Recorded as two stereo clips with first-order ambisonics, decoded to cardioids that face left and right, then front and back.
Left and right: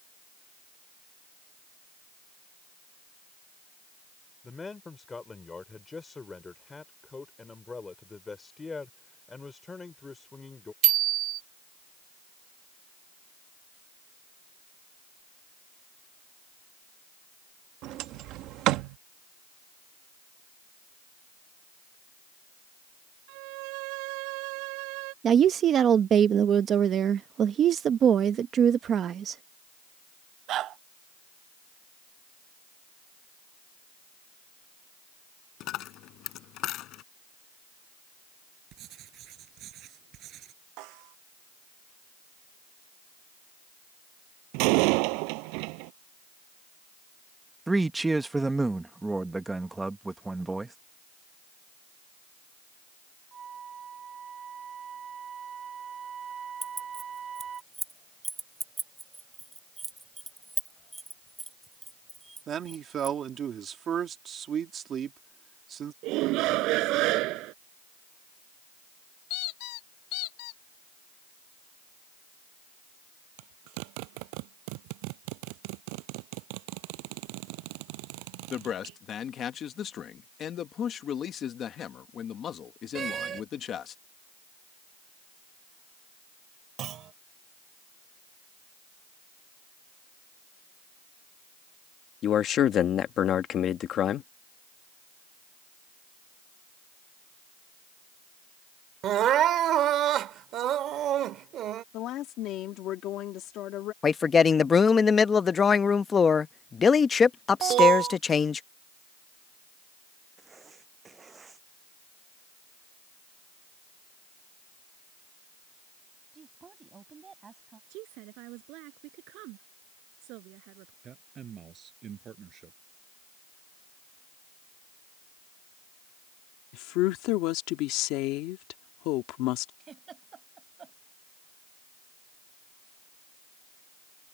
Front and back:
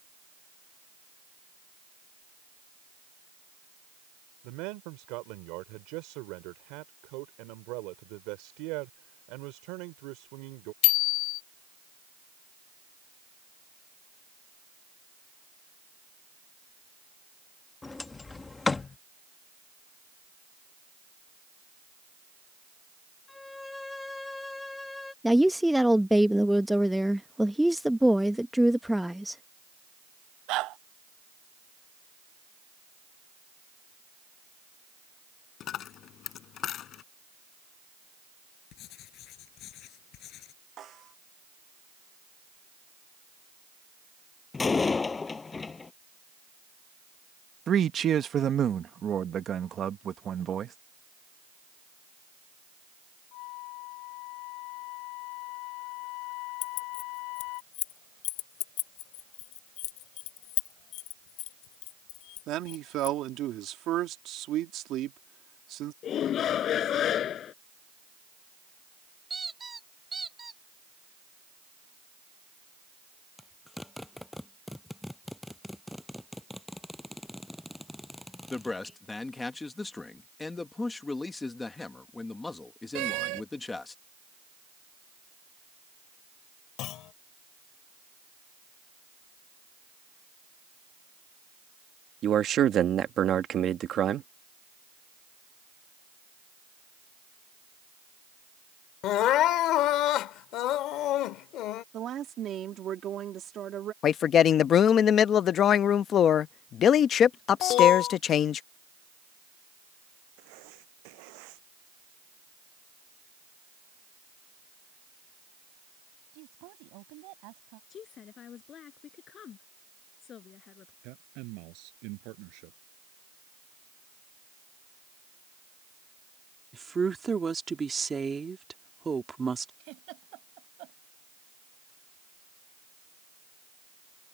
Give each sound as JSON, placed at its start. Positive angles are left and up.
{"t": 4.4, "sound": "a man speaking", "azimuth_deg": 165}
{"t": 10.8, "sound": "a bicycle bell", "azimuth_deg": -40}
{"t": 17.8, "sound": "a sliding door", "azimuth_deg": -75}
{"t": 23.3, "sound": "a violin", "azimuth_deg": -80}
{"t": 25.2, "sound": "a woman speaking", "azimuth_deg": -90}
{"t": 30.5, "sound": "a dog barking", "azimuth_deg": -140}
{"t": 35.6, "sound": "a dropped coin", "azimuth_deg": 50}
{"t": 38.7, "sound": "writing", "azimuth_deg": -40}
{"t": 40.8, "sound": "a snare drum", "azimuth_deg": -120}
{"t": 44.5, "sound": "a door slam", "azimuth_deg": -75}
{"t": 47.7, "sound": "a man speaking", "azimuth_deg": -165}
{"t": 53.3, "sound": "a flute", "azimuth_deg": -20}
{"t": 56.6, "sound": "keys jangling", "azimuth_deg": -10}
{"t": 62.5, "sound": "a man speaking", "azimuth_deg": -145}
{"t": 66.0, "sound": "a shout", "azimuth_deg": -55}
{"t": 69.3, "sound": "a squeak", "azimuth_deg": 100}
{"t": 73.4, "sound": "a zipper", "azimuth_deg": -85}
{"t": 78.5, "sound": "a man speaking", "azimuth_deg": 65}
{"t": 83.0, "sound": "a door slam", "azimuth_deg": -155}
{"t": 86.8, "sound": "a clunk", "azimuth_deg": -40}
{"t": 92.2, "sound": "a man speaking", "azimuth_deg": 130}
{"t": 99.0, "sound": "crying", "azimuth_deg": -40}
{"t": 101.9, "sound": "a woman speaking", "azimuth_deg": 125}
{"t": 104.0, "sound": "a man speaking", "azimuth_deg": 30}
{"t": 107.6, "sound": "an alarm", "azimuth_deg": -40}
{"t": 110.4, "sound": "writing", "azimuth_deg": -165}
{"t": 116.3, "sound": "a woman speaking", "azimuth_deg": -160}
{"t": 117.9, "sound": "a woman speaking", "azimuth_deg": -60}
{"t": 121.0, "sound": "a man speaking", "azimuth_deg": -155}
{"t": 126.7, "sound": "a woman speaking", "azimuth_deg": 105}
{"t": 129.8, "sound": "a giggle", "azimuth_deg": -160}